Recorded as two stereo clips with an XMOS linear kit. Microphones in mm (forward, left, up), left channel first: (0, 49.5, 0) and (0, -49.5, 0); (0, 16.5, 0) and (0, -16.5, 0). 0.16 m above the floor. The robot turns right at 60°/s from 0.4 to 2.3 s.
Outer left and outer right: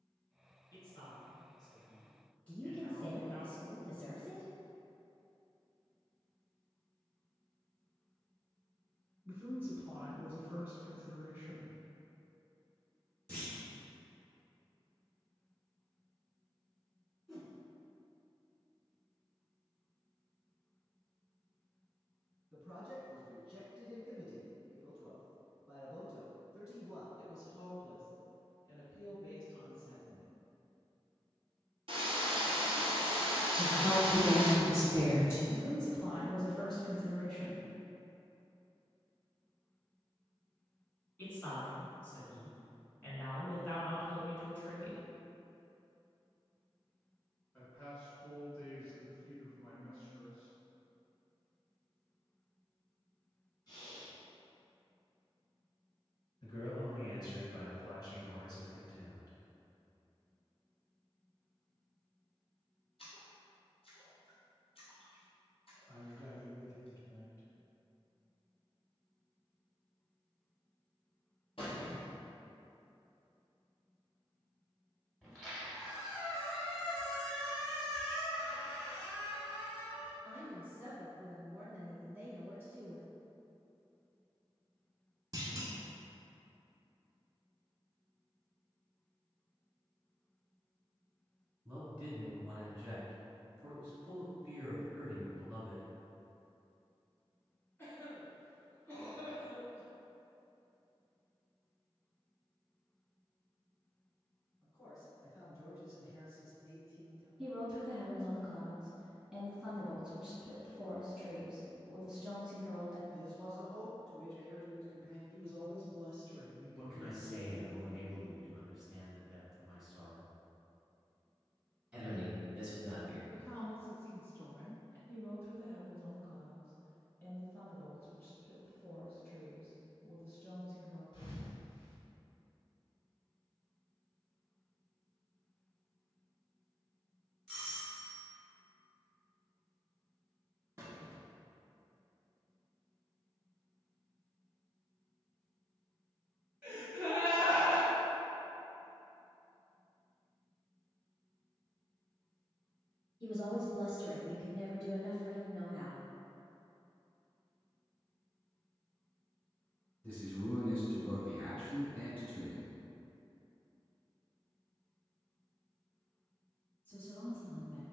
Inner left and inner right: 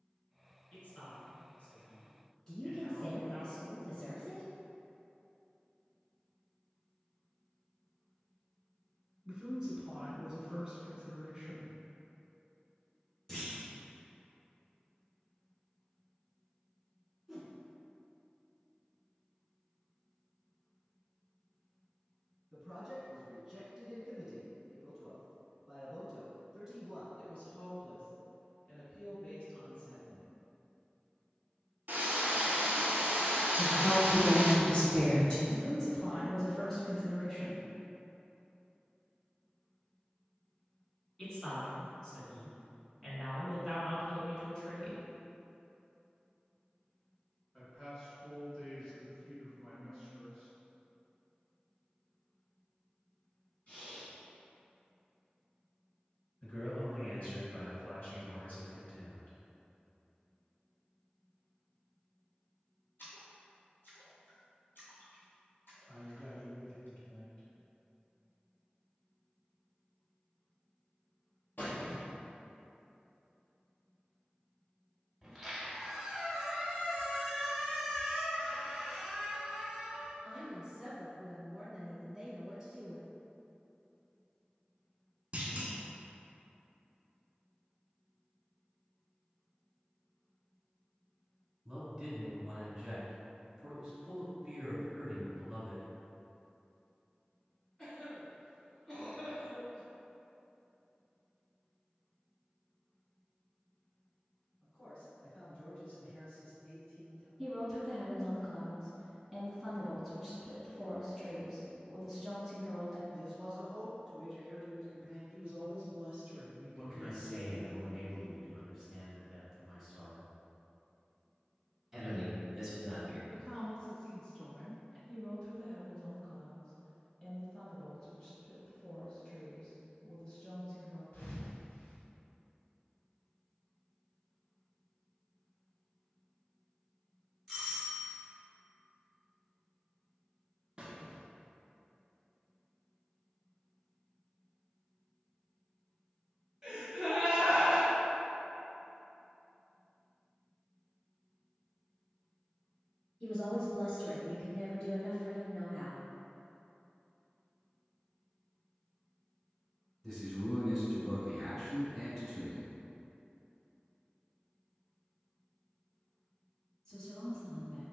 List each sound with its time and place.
0.7 s a man speaking: 55° left, 1.5 m; by 3.5 s 150° left, 1.5 m
2.5 s a woman speaking: 15° left (ahead or behind), 1.6 m
9.2 s a woman speaking: 20° right (ahead or behind), 1.1 m
13.3 s a clunk: 10° left (ahead or behind), 1.8 m
17.3 s a whoosh: centre (ahead or behind), 1.0 m
22.5 s a man speaking: centre (ahead or behind), 1.7 m
27.2 s a woman speaking: 40° left (ahead or behind), 2.0 m
31.9 s frying: 70° right (ahead or behind), 0.7 m
33.5 s a woman speaking: 25° left (ahead or behind), 1.6 m
35.5 s a woman speaking: 10° left (ahead or behind), 1.9 m
41.2 s a man speaking: 20° left (ahead or behind), 1.2 m
47.5 s a man speaking: 20° left (ahead or behind), 2.0 m
53.7 s breathing: 40° left (ahead or behind), 1.8 m
56.4 s a man speaking: 45° left (ahead or behind), 1.7 m
63.0 s a splash: 70° left (ahead or behind), 1.2 m
65.9 s a man speaking: 30° left (ahead or behind), 1.1 m
71.6 s a squeak: 65° left (ahead or behind), 1.8 m
75.2 s a squeak: centre (ahead or behind), 1.4 m
80.2 s a woman speaking: 20° right (ahead or behind), 1.1 m
85.3 s a clunk: 40° right (ahead or behind), 0.7 m
91.7 s a man speaking: 10° right (ahead or behind), 1.8 m
97.8 s a cough: 20° left (ahead or behind), 1.6 m
104.6 s a man speaking: 35° left (ahead or behind), 1.7 m
107.4 s a woman speaking: 5° right (ahead or behind), 1.7 m
113.1 s a man speaking: 10° left (ahead or behind), 1.5 m
115.3 s a woman speaking: 30° right (ahead or behind), 1.3 m
116.8 s a man speaking: 5° right (ahead or behind), 1.7 m
121.9 s a man speaking: 15° right (ahead or behind), 1.0 m
123.3 s a woman speaking: 20° left (ahead or behind), 1.0 m
125.1 s a woman speaking: 25° left (ahead or behind), 1.7 m
131.1 s a thud: 55° left (ahead or behind), 1.2 m
137.5 s a doorbell: 5° left (ahead or behind), 1.8 m
140.8 s a squeak: 30° right (ahead or behind), 0.6 m
146.6 s a gasp: 20° right (ahead or behind), 1.4 m
153.2 s a woman speaking: 30° left (ahead or behind), 1.7 m
160.0 s a man speaking: 10° left (ahead or behind), 1.9 m
166.8 s a woman speaking: 20° left (ahead or behind), 1.5 m